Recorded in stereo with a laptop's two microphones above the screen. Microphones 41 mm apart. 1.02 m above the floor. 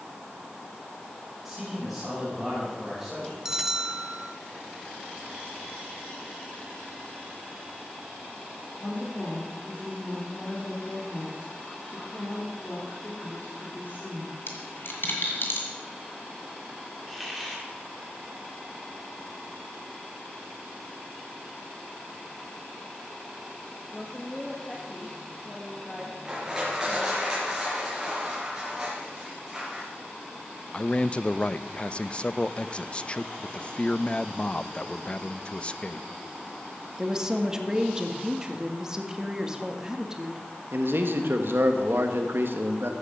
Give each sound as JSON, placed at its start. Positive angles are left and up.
{"t": 1.4, "sound": "a man speaking", "side_deg": -5, "distance_m": 5.5}
{"t": 3.5, "sound": "a bell", "side_deg": -15, "distance_m": 1.0}
{"t": 8.8, "sound": "a woman speaking", "side_deg": 50, "distance_m": 3.0}
{"t": 14.5, "sound": "a dropped coin", "side_deg": 60, "distance_m": 2.0}
{"t": 17.1, "sound": "a hiss", "side_deg": 5, "distance_m": 1.9}
{"t": 23.9, "sound": "a woman speaking", "side_deg": 15, "distance_m": 1.4}
{"t": 26.2, "sound": "crushing", "side_deg": -15, "distance_m": 4.5}
{"t": 30.7, "sound": "a man speaking", "side_deg": 25, "distance_m": 0.6}
{"t": 37.0, "sound": "a woman speaking", "side_deg": -15, "distance_m": 1.8}
{"t": 40.7, "sound": "a man speaking", "side_deg": -65, "distance_m": 1.6}